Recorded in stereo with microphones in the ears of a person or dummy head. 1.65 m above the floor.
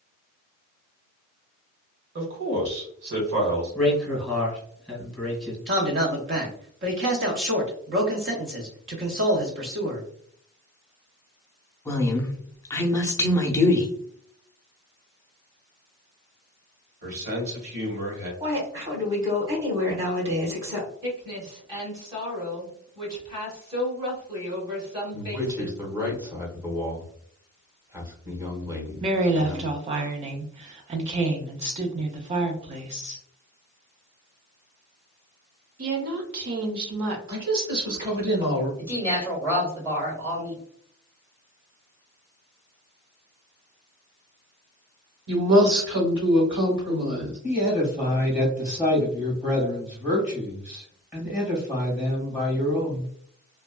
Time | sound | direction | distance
2.1 | a man speaking | 60° right (ahead or behind) | 1.6 m
3.8 | a man speaking | 5° left (ahead or behind) | 1.5 m
5.7 | a man speaking | 40° right (ahead or behind) | 0.7 m
11.8 | a woman speaking | 15° left (ahead or behind) | 0.5 m
17.0 | a man speaking | 45° right (ahead or behind) | 1.7 m
18.4 | a woman speaking | 20° right (ahead or behind) | 1.3 m
21.0 | a woman speaking | 30° right (ahead or behind) | 1.4 m
25.1 | a man speaking | 20° right (ahead or behind) | 1.2 m
29.0 | a woman speaking | 35° right (ahead or behind) | 0.6 m
35.8 | a woman speaking | 55° right (ahead or behind) | 0.9 m
37.3 | a man speaking | 25° right (ahead or behind) | 1.4 m
38.8 | a woman speaking | 15° right (ahead or behind) | 1.9 m
45.3 | a woman speaking | 75° right (ahead or behind) | 1.2 m
47.4 | a man speaking | 5° right (ahead or behind) | 1.6 m